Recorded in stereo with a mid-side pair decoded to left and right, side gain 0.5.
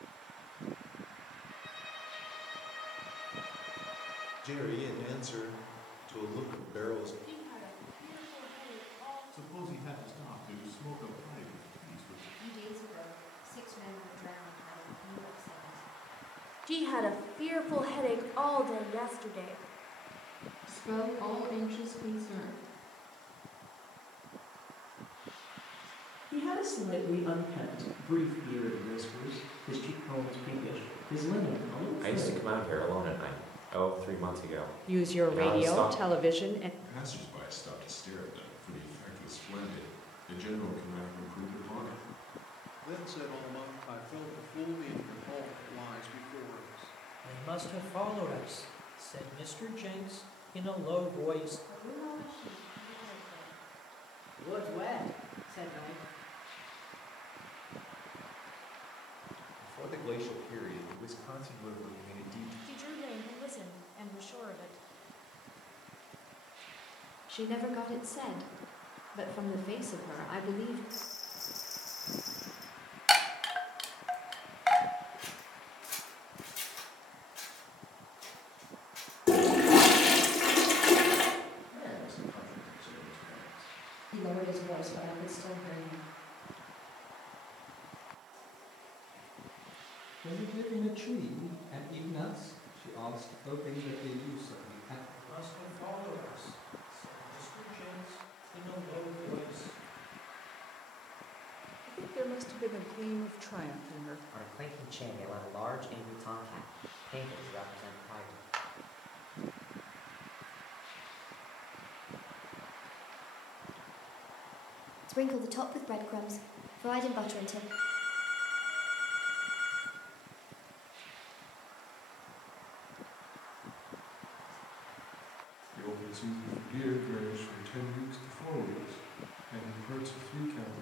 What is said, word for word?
Jerry, in answer to a look of Barrow's, he had a beautiful headache all... Suppose he hadn't stopped to smoke a pipe of peace with... A few days ago, six men were drowned by the New York City. He had a fearful headache all day yesterday. Spoke all anxious concern. He had a slightly unkempt, brief beard and whiskers, his cheekbones pinkish, his linen a little... I used to come out here alone at night. Oh, three months ago. Use your radio, television, and... Passers-by stopped to stare at them, for the effect was splendid. The general command improved upon it. Then said Alma, I felt the full meaning of all that lies before us. They must have followed us, said Mister Jenks in a low voice. The wood's wet, said Knight. Before the glacial period, the Wisconsin River remained deep. She drew rein and listened, and was sure of it. She never got it said, but from the face of her, I believed. He lowered his voice, but I could still hear him. Does it live in a tree and eat nuts? She asked, hoping that the use of the apple must have followed us, said Mister Jenks in a low voice. I think there must have been a gleam of triumph in her. On a clinking chain, they let a large, angry tomcat, painted to represent pride. Sprinkle the top with breadcrumbs, fried in butter until... The open season for deer varies from ten weeks to four weeks, and in parts of three counties.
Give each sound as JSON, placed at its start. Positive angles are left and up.
{"t": 1.5, "sound": "a violin", "azimuth_deg": 30, "distance_m": 0.5}
{"t": 4.4, "sound": "a man speaking", "azimuth_deg": 50, "distance_m": 0.9}
{"t": 7.2, "sound": "a woman speaking", "azimuth_deg": 45, "distance_m": 1.3}
{"t": 9.3, "sound": "a man speaking", "azimuth_deg": 50, "distance_m": 1.7}
{"t": 12.2, "sound": "a woman speaking", "azimuth_deg": 50, "distance_m": 1.6}
{"t": 16.7, "sound": "a woman speaking", "azimuth_deg": 10, "distance_m": 0.6}
{"t": 20.7, "sound": "a woman speaking", "azimuth_deg": 40, "distance_m": 1.3}
{"t": 26.3, "sound": "a woman speaking", "azimuth_deg": 45, "distance_m": 1.4}
{"t": 32.0, "sound": "a man speaking", "azimuth_deg": -60, "distance_m": 0.7}
{"t": 34.9, "sound": "a woman speaking", "azimuth_deg": -5, "distance_m": 0.5}
{"t": 36.8, "sound": "a man speaking", "azimuth_deg": 50, "distance_m": 1.4}
{"t": 42.8, "sound": "a man speaking", "azimuth_deg": 65, "distance_m": 0.7}
{"t": 47.2, "sound": "a man speaking", "azimuth_deg": 35, "distance_m": 0.8}
{"t": 51.7, "sound": "a woman speaking", "azimuth_deg": 55, "distance_m": 1.6}
{"t": 54.4, "sound": "a man speaking", "azimuth_deg": 55, "distance_m": 0.9}
{"t": 59.6, "sound": "a man speaking", "azimuth_deg": 40, "distance_m": 0.9}
{"t": 62.6, "sound": "a woman speaking", "azimuth_deg": 15, "distance_m": 0.7}
{"t": 67.3, "sound": "a woman speaking", "azimuth_deg": 45, "distance_m": 0.8}
{"t": 70.9, "sound": "a bell", "azimuth_deg": 35, "distance_m": 0.8}
{"t": 73.1, "sound": "a chime", "azimuth_deg": 5, "distance_m": 0.7}
{"t": 75.2, "sound": "scissors", "azimuth_deg": 60, "distance_m": 1.5}
{"t": 79.3, "sound": "a toilet flushing", "azimuth_deg": 50, "distance_m": 0.9}
{"t": 81.7, "sound": "a man speaking", "azimuth_deg": 65, "distance_m": 1.5}
{"t": 84.1, "sound": "a woman speaking", "azimuth_deg": 60, "distance_m": 2.0}
{"t": 90.2, "sound": "a man speaking", "azimuth_deg": 30, "distance_m": 1.0}
{"t": 95.1, "sound": "a man speaking", "azimuth_deg": 65, "distance_m": 1.8}
{"t": 101.9, "sound": "a woman speaking", "azimuth_deg": -10, "distance_m": 0.6}
{"t": 104.3, "sound": "a man speaking", "azimuth_deg": 35, "distance_m": 0.8}
{"t": 108.5, "sound": "a clap", "azimuth_deg": -55, "distance_m": 0.6}
{"t": 115.1, "sound": "a woman speaking", "azimuth_deg": 65, "distance_m": 0.5}
{"t": 117.7, "sound": "a phone ringing", "azimuth_deg": 70, "distance_m": 1.3}
{"t": 125.8, "sound": "a man speaking", "azimuth_deg": 50, "distance_m": 1.4}